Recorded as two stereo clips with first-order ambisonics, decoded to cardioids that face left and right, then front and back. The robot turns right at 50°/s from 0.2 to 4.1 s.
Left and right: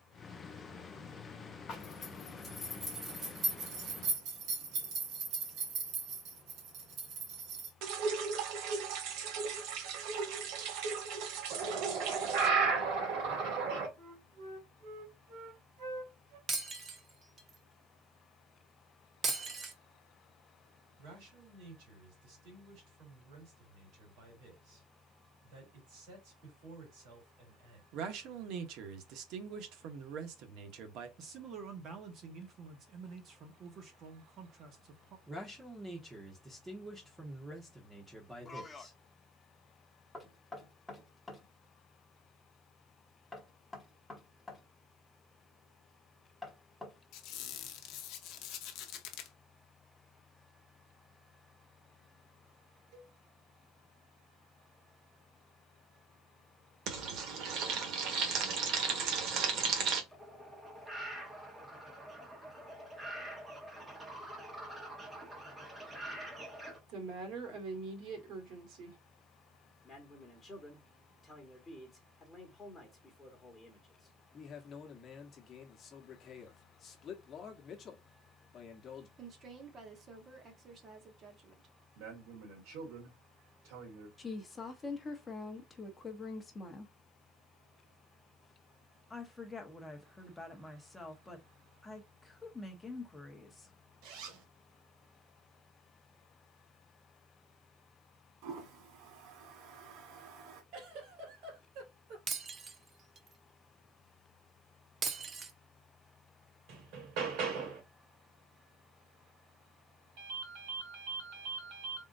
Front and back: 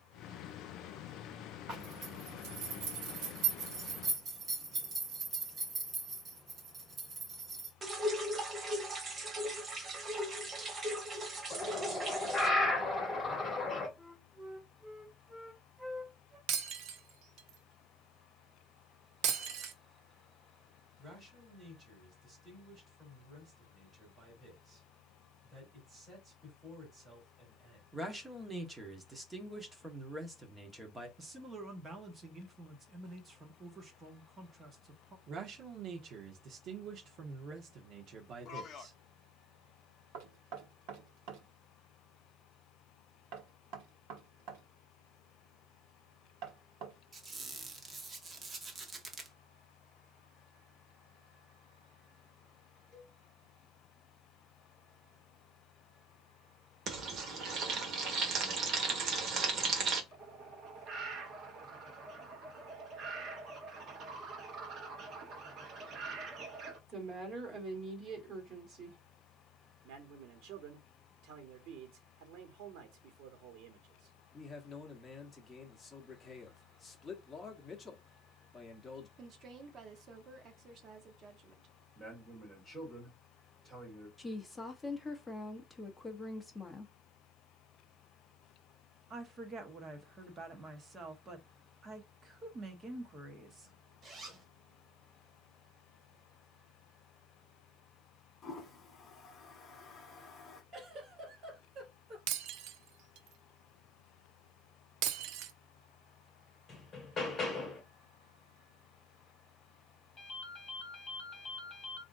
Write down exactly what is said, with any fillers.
Rational nature is distinguished from the rest of nature by this, that it sets before itself an end. Rational nature is distinguished from the rest of nature by a similar unbalancing influence emanates from overstrong contrasts of pop. Rational nature is distinguished from the rest of nature by this. The matter of immediate urgency. Men, women, and children, telling their beads, had lain whole nights before the holy images. We have known a man to gain the sobriquet of Split Log Mitchell by indulgence, constrained by the sober exercise of judgment. Men, women, and children, telling their... She softened her frown to a quivering smile. I forget what I've heard about it myself, but I could make inquiries.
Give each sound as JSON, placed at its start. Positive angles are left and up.
{"t": 1.7, "sound": "a zipper", "azimuth_deg": 125, "distance_m": 1.5}
{"t": 7.8, "sound": "dripping", "azimuth_deg": -110, "distance_m": 0.8}
{"t": 11.5, "sound": "a bird", "azimuth_deg": -75, "distance_m": 1.8}
{"t": 14.0, "sound": "a flute", "azimuth_deg": -105, "distance_m": 1.8}
{"t": 16.5, "sound": "breaking glass", "azimuth_deg": -155, "distance_m": 0.9}
{"t": 21.0, "sound": "a man speaking", "azimuth_deg": -95, "distance_m": 2.5}
{"t": 27.9, "sound": "a man speaking", "azimuth_deg": -100, "distance_m": 0.9}
{"t": 31.2, "sound": "a man speaking", "azimuth_deg": -120, "distance_m": 1.2}
{"t": 35.3, "sound": "a man speaking", "azimuth_deg": -165, "distance_m": 0.8}
{"t": 38.5, "sound": "a man speaking", "azimuth_deg": 30, "distance_m": 0.7}
{"t": 40.1, "sound": "knocking", "azimuth_deg": 175, "distance_m": 1.2}
{"t": 47.1, "sound": "a squeak", "azimuth_deg": 110, "distance_m": 0.7}
{"t": 52.9, "sound": "a cowbell", "azimuth_deg": -65, "distance_m": 1.9}
{"t": 56.9, "sound": "frying", "azimuth_deg": -125, "distance_m": 1.1}
{"t": 60.1, "sound": "a bird", "azimuth_deg": -165, "distance_m": 1.1}
{"t": 66.9, "sound": "a woman speaking", "azimuth_deg": -120, "distance_m": 1.9}
{"t": 69.8, "sound": "a man speaking", "azimuth_deg": 165, "distance_m": 1.3}
{"t": 74.3, "sound": "a man speaking", "azimuth_deg": 70, "distance_m": 1.0}
{"t": 79.2, "sound": "a woman speaking", "azimuth_deg": -140, "distance_m": 0.9}
{"t": 82.0, "sound": "a man speaking", "azimuth_deg": -100, "distance_m": 2.0}
{"t": 84.2, "sound": "a woman speaking", "azimuth_deg": 65, "distance_m": 0.7}
{"t": 89.1, "sound": "a woman speaking", "azimuth_deg": 160, "distance_m": 0.8}
{"t": 94.0, "sound": "a zipper", "azimuth_deg": -110, "distance_m": 1.1}
{"t": 98.4, "sound": "a toilet flushing", "azimuth_deg": -70, "distance_m": 1.1}
{"t": 100.7, "sound": "a giggle", "azimuth_deg": -120, "distance_m": 2.0}
{"t": 102.3, "sound": "breaking glass", "azimuth_deg": -155, "distance_m": 0.5}
{"t": 106.7, "sound": "hammering", "azimuth_deg": -70, "distance_m": 1.5}
{"t": 110.2, "sound": "a ringtone", "azimuth_deg": -70, "distance_m": 2.5}